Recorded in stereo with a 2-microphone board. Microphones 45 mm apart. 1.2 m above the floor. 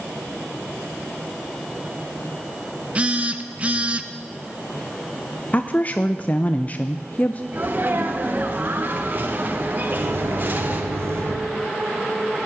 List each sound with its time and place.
3.0 s a phone buzzing: 30° right (ahead or behind), 0.7 m
5.5 s a woman speaking: 35° left (ahead or behind), 0.5 m
7.5 s a sneeze: 40° right (ahead or behind), 1.0 m
9.8 s a microwave: 70° right (ahead or behind), 2.5 m